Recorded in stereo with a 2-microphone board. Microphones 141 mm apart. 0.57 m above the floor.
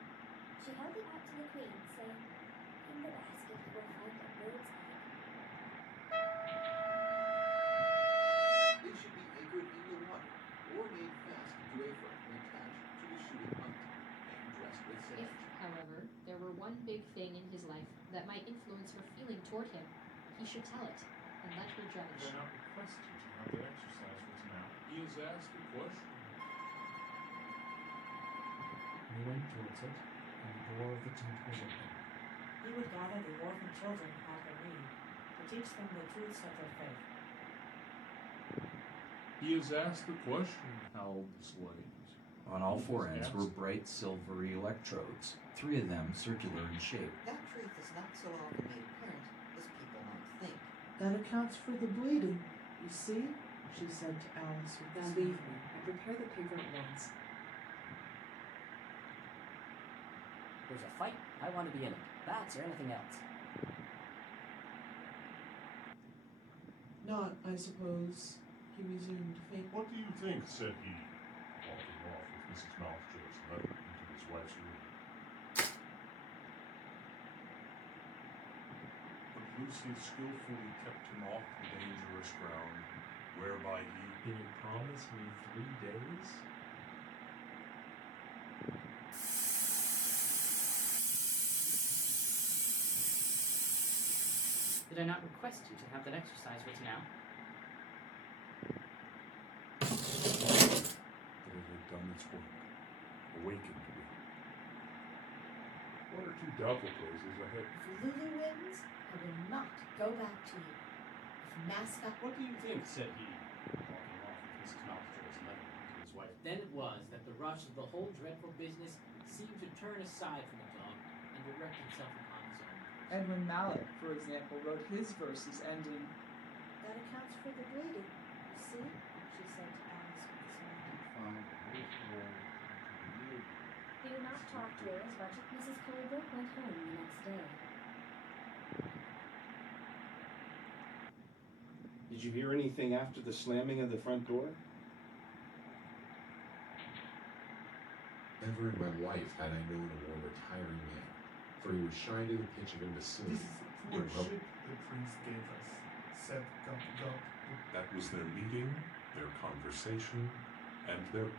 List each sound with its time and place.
0.6 s a woman speaking: 15° right (ahead or behind), 1.3 m
6.1 s a trumpet: 10° left (ahead or behind), 1.7 m
8.8 s a man speaking: 35° right (ahead or behind), 1.3 m
15.2 s a woman speaking: 35° right (ahead or behind), 1.0 m
22.1 s a man speaking: 55° right (ahead or behind), 1.9 m
24.9 s a man speaking: centre (ahead or behind), 1.6 m
26.4 s a violin: 65° right (ahead or behind), 1.1 m
29.1 s a man speaking: 20° right (ahead or behind), 1.0 m
32.6 s a man speaking: 25° right (ahead or behind), 1.4 m
39.4 s a man speaking: 25° left (ahead or behind), 0.6 m
42.5 s a man speaking: 20° right (ahead or behind), 0.8 m
47.2 s a man speaking: 50° right (ahead or behind), 1.2 m
51.0 s a woman speaking: 15° left (ahead or behind), 0.7 m
54.9 s a woman speaking: 40° right (ahead or behind), 1.3 m
60.7 s a man speaking: 20° right (ahead or behind), 0.7 m
67.0 s a woman speaking: 55° right (ahead or behind), 1.9 m
69.7 s a man speaking: 25° right (ahead or behind), 1.8 m
75.5 s crushing: 10° left (ahead or behind), 0.6 m
79.3 s a man speaking: 10° right (ahead or behind), 1.6 m
84.2 s a man speaking: 60° right (ahead or behind), 2 m
89.1 s a hiss: 25° right (ahead or behind), 0.9 m
94.9 s a man speaking: 10° left (ahead or behind), 0.9 m
99.8 s scissors: 45° right (ahead or behind), 0.5 m
101.4 s a man speaking: 10° left (ahead or behind), 0.6 m
106.1 s a man speaking: 30° right (ahead or behind), 1.0 m
107.7 s a woman speaking: 45° left (ahead or behind), 1.5 m
112.2 s a man speaking: 30° right (ahead or behind), 1.5 m
116.4 s a man speaking: 20° left (ahead or behind), 1.3 m
123.1 s a woman speaking: 30° left (ahead or behind), 0.7 m
126.8 s a woman speaking: 10° left (ahead or behind), 1.2 m
130.8 s a man speaking: 55° left (ahead or behind), 1.2 m
134.0 s a woman speaking: 5° left (ahead or behind), 1.0 m
135.5 s a woman speaking: 5° left (ahead or behind), 0.7 m
142.1 s a man speaking: 50° left (ahead or behind), 0.9 m
148.4 s a man speaking: 30° right (ahead or behind), 1.8 m
153.2 s a man speaking: 20° right (ahead or behind), 1.9 m
157.7 s a man speaking: 50° right (ahead or behind), 0.9 m